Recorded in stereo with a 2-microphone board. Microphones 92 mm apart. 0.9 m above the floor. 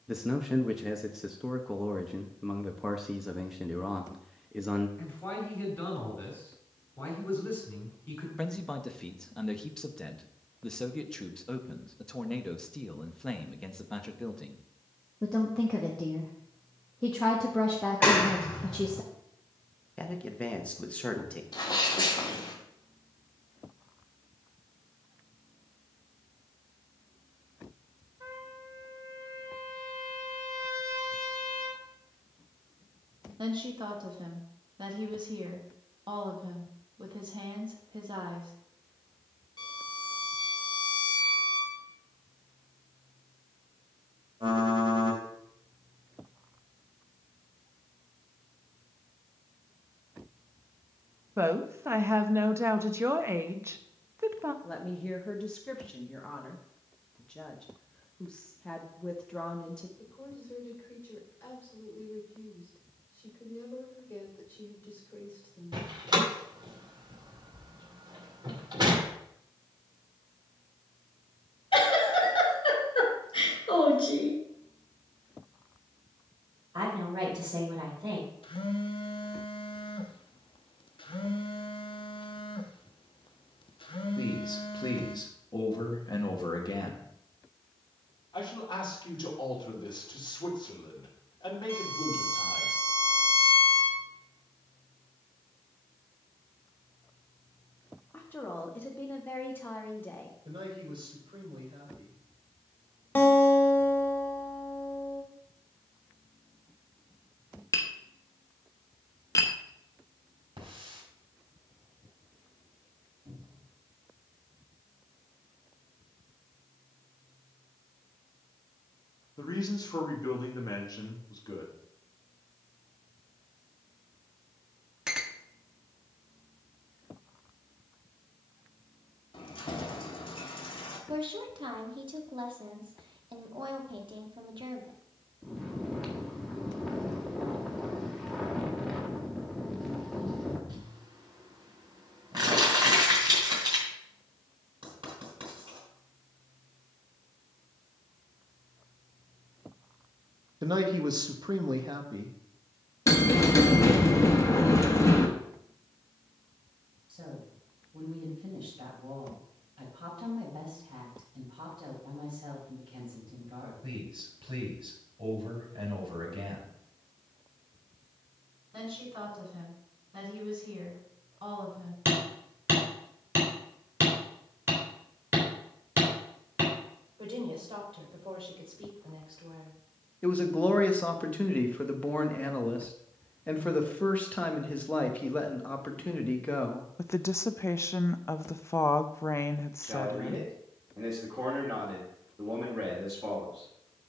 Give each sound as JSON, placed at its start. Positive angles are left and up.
{"t": 0.1, "sound": "a man speaking", "side_deg": -5, "distance_m": 0.7}
{"t": 5.0, "sound": "a man speaking", "side_deg": 25, "distance_m": 4.0}
{"t": 8.4, "sound": "a man speaking", "side_deg": 5, "distance_m": 0.9}
{"t": 15.2, "sound": "a woman speaking", "side_deg": 5, "distance_m": 1.1}
{"t": 18.0, "sound": "a clap", "side_deg": 20, "distance_m": 3.0}
{"t": 20.0, "sound": "a man speaking", "side_deg": 15, "distance_m": 1.0}
{"t": 21.5, "sound": "a sneeze", "side_deg": 55, "distance_m": 1.8}
{"t": 28.2, "sound": "a trumpet", "side_deg": -45, "distance_m": 3.0}
{"t": 33.4, "sound": "a woman speaking", "side_deg": -60, "distance_m": 1.6}
{"t": 39.6, "sound": "a violin", "side_deg": 55, "distance_m": 1.3}
{"t": 44.4, "sound": "typing on a keyboard", "side_deg": -85, "distance_m": 2.5}
{"t": 51.4, "sound": "a woman speaking", "side_deg": -30, "distance_m": 0.7}
{"t": 54.6, "sound": "a woman speaking", "side_deg": 10, "distance_m": 0.9}
{"t": 60.0, "sound": "a woman speaking", "side_deg": 25, "distance_m": 3.0}
{"t": 65.7, "sound": "a door slam", "side_deg": -60, "distance_m": 2.0}
{"t": 71.7, "sound": "a giggle", "side_deg": 80, "distance_m": 3.5}
{"t": 76.7, "sound": "a woman speaking", "side_deg": -55, "distance_m": 3.5}
{"t": 78.4, "sound": "a phone buzzing", "side_deg": 75, "distance_m": 0.7}
{"t": 84.2, "sound": "a man speaking", "side_deg": 55, "distance_m": 1.7}
{"t": 88.3, "sound": "a man speaking", "side_deg": 65, "distance_m": 3.0}
{"t": 91.7, "sound": "a violin", "side_deg": 25, "distance_m": 1.5}
{"t": 98.1, "sound": "a woman speaking", "side_deg": 25, "distance_m": 1.8}
{"t": 100.5, "sound": "a man speaking", "side_deg": -75, "distance_m": 4.0}
{"t": 103.2, "sound": "a guitar", "side_deg": 20, "distance_m": 1.6}
{"t": 107.7, "sound": "tapping", "side_deg": 40, "distance_m": 1.1}
{"t": 110.6, "sound": "a hiss", "side_deg": -80, "distance_m": 3.5}
{"t": 113.2, "sound": "a cupboard door", "side_deg": -50, "distance_m": 4.0}
{"t": 119.4, "sound": "a man speaking", "side_deg": 50, "distance_m": 1.8}
{"t": 125.1, "sound": "a clink", "side_deg": -10, "distance_m": 0.7}
{"t": 129.3, "sound": "keys jangling", "side_deg": 80, "distance_m": 1.5}
{"t": 131.1, "sound": "a woman speaking", "side_deg": -65, "distance_m": 1.5}
{"t": 135.4, "sound": "snoring", "side_deg": 0, "distance_m": 1.6}
{"t": 140.7, "sound": "crumpling", "side_deg": -50, "distance_m": 2.5}
{"t": 144.8, "sound": "writing", "side_deg": -75, "distance_m": 4.5}
{"t": 150.6, "sound": "a man speaking", "side_deg": -50, "distance_m": 1.1}
{"t": 153.1, "sound": "a bell", "side_deg": 35, "distance_m": 1.4}
{"t": 157.1, "sound": "a woman speaking", "side_deg": -70, "distance_m": 3.5}
{"t": 163.8, "sound": "a man speaking", "side_deg": -75, "distance_m": 4.5}
{"t": 168.7, "sound": "a woman speaking", "side_deg": -80, "distance_m": 4.5}
{"t": 172.1, "sound": "hammering", "side_deg": -30, "distance_m": 3.5}
{"t": 177.2, "sound": "a woman speaking", "side_deg": -80, "distance_m": 3.5}
{"t": 180.2, "sound": "a man speaking", "side_deg": 15, "distance_m": 1.2}
{"t": 187.0, "sound": "a woman speaking", "side_deg": 30, "distance_m": 0.5}
{"t": 189.8, "sound": "a man speaking", "side_deg": -40, "distance_m": 2.5}